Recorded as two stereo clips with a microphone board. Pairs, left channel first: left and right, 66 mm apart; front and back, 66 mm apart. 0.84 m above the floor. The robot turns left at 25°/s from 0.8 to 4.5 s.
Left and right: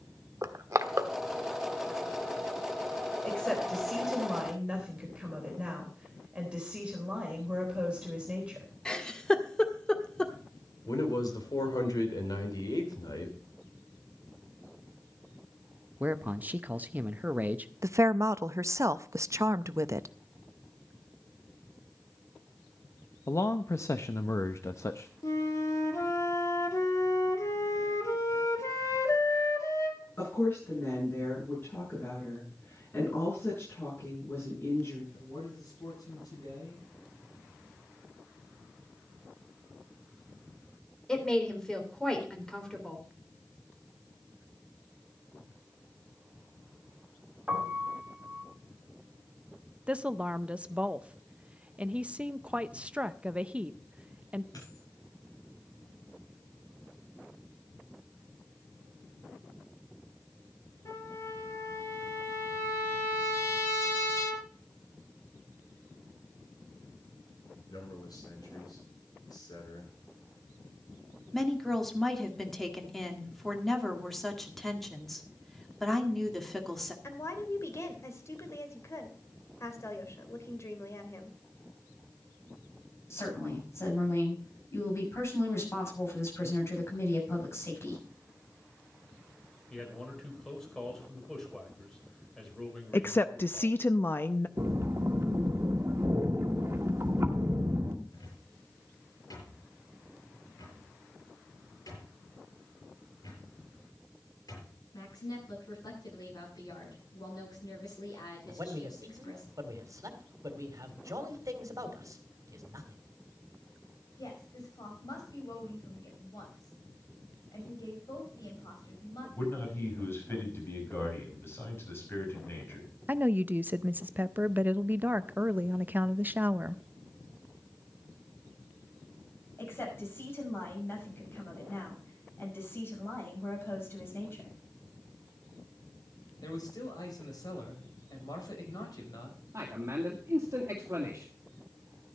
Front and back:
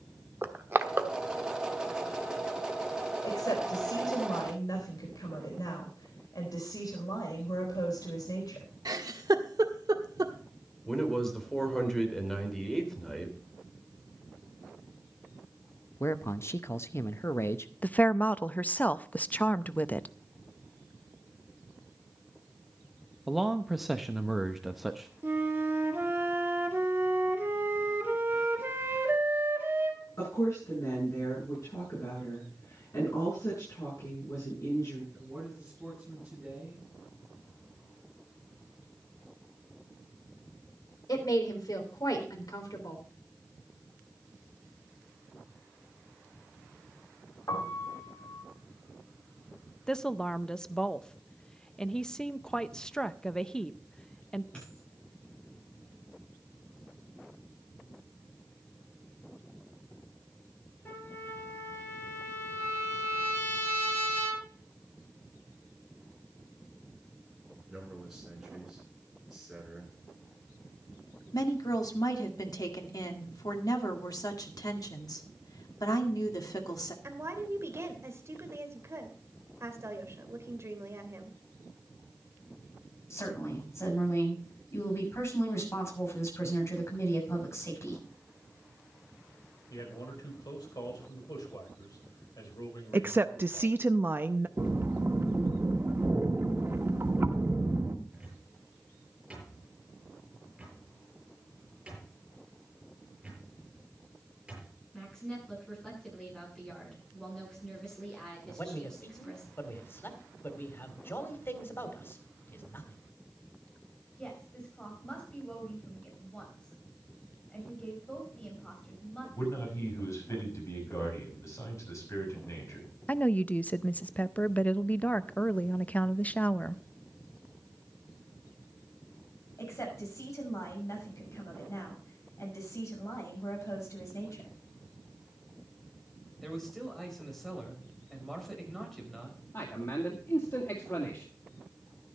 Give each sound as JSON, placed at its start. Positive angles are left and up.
{"t": 0.4, "sound": "crushing", "azimuth_deg": -125, "distance_m": 1.1}
{"t": 3.2, "sound": "a woman speaking", "azimuth_deg": 15, "distance_m": 3.5}
{"t": 8.8, "sound": "a giggle", "azimuth_deg": 170, "distance_m": 1.4}
{"t": 10.9, "sound": "a man speaking", "azimuth_deg": 80, "distance_m": 3.0}
{"t": 16.0, "sound": "a man speaking", "azimuth_deg": -30, "distance_m": 0.7}
{"t": 17.8, "sound": "a woman speaking", "azimuth_deg": -60, "distance_m": 0.5}
{"t": 23.3, "sound": "a man speaking", "azimuth_deg": 95, "distance_m": 0.7}
{"t": 25.2, "sound": "a flute", "azimuth_deg": 125, "distance_m": 1.9}
{"t": 30.2, "sound": "a woman speaking", "azimuth_deg": 45, "distance_m": 8.5}
{"t": 35.1, "sound": "a man speaking", "azimuth_deg": 95, "distance_m": 8.0}
{"t": 41.1, "sound": "a woman speaking", "azimuth_deg": 10, "distance_m": 3.5}
{"t": 47.5, "sound": "a piano", "azimuth_deg": -15, "distance_m": 4.5}
{"t": 49.9, "sound": "a woman speaking", "azimuth_deg": -60, "distance_m": 0.6}
{"t": 54.5, "sound": "a dropped coin", "azimuth_deg": 70, "distance_m": 9.0}
{"t": 60.9, "sound": "a trumpet", "azimuth_deg": 55, "distance_m": 9.0}
{"t": 67.7, "sound": "a man speaking", "azimuth_deg": 90, "distance_m": 10.0}
{"t": 71.3, "sound": "a woman speaking", "azimuth_deg": 5, "distance_m": 2.0}
{"t": 77.0, "sound": "a woman speaking", "azimuth_deg": 135, "distance_m": 2.5}
{"t": 83.1, "sound": "a woman speaking", "azimuth_deg": 45, "distance_m": 6.0}
{"t": 89.7, "sound": "a man speaking", "azimuth_deg": 10, "distance_m": 4.5}
{"t": 92.9, "sound": "a woman speaking", "azimuth_deg": 135, "distance_m": 0.5}
{"t": 94.6, "sound": "breathing", "azimuth_deg": -135, "distance_m": 1.5}
{"t": 98.1, "sound": "a cupboard door", "azimuth_deg": 105, "distance_m": 7.5}
{"t": 104.9, "sound": "a woman speaking", "azimuth_deg": 80, "distance_m": 8.5}
{"t": 108.5, "sound": "a man speaking", "azimuth_deg": -55, "distance_m": 2.0}
{"t": 114.2, "sound": "a woman speaking", "azimuth_deg": 70, "distance_m": 4.0}
{"t": 119.4, "sound": "a man speaking", "azimuth_deg": 40, "distance_m": 6.0}
{"t": 123.1, "sound": "a woman speaking", "azimuth_deg": -50, "distance_m": 0.6}
{"t": 129.6, "sound": "a woman speaking", "azimuth_deg": 35, "distance_m": 6.5}
{"t": 136.4, "sound": "a man speaking", "azimuth_deg": 85, "distance_m": 5.0}
{"t": 139.5, "sound": "a man speaking", "azimuth_deg": -45, "distance_m": 2.0}